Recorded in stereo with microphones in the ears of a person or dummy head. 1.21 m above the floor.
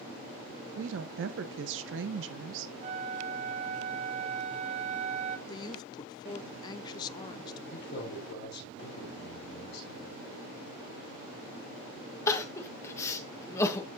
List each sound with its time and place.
0.8 s a woman speaking: 60° right (ahead or behind), 0.6 m
2.8 s a flute: 35° right (ahead or behind), 0.7 m
5.5 s a man speaking: 25° left (ahead or behind), 0.5 m
7.7 s a man speaking: 60° left (ahead or behind), 4 m
12.3 s crying: 20° left (ahead or behind), 1.1 m